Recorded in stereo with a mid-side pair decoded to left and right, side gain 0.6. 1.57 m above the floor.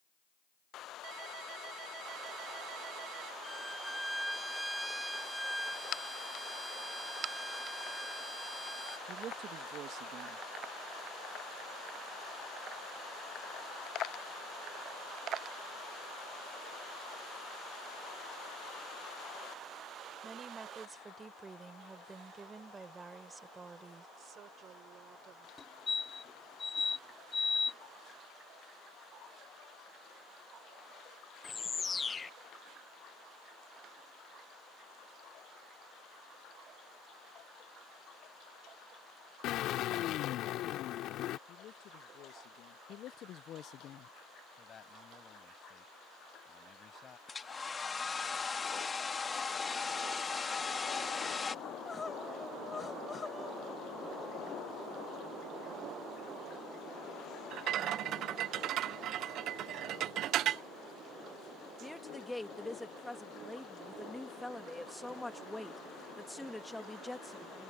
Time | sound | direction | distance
1.0 | a ringtone | 60° right | ?
3.4 | a violin | 5° right | ?
9.1 | a man speaking | 55° right | ?
20.2 | a woman speaking | 30° right | ?
24.2 | a woman speaking | 50° right | ?
25.6 | a fire alarm | 20° left | ?
31.4 | a bird | 20° left | ?
39.4 | a drill | 60° left | ?
41.5 | a man speaking | 60° left | ?
42.9 | a man speaking | 55° left | ?
44.6 | a man speaking | 35° left | ?
47.3 | a hair dryer | 20° left | ?
51.6 | crying | 20° left | ?
57.5 | a rattle | 60° right | ?
61.8 | a woman speaking | straight ahead | ?